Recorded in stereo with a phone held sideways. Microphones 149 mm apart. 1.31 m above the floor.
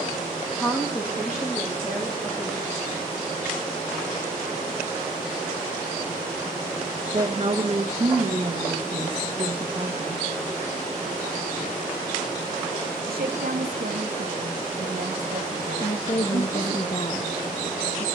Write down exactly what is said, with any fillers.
Concentration is very important. So how do you feel about this with the concept? After you get it down.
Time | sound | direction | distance
0.6 | a woman speaking | 5° left (ahead or behind) | 1.7 m
7.1 | a woman speaking | 35° right (ahead or behind) | 1.8 m
13.1 | a woman speaking | 85° right | 2 m
15.8 | a woman speaking | 40° left (ahead or behind) | 0.6 m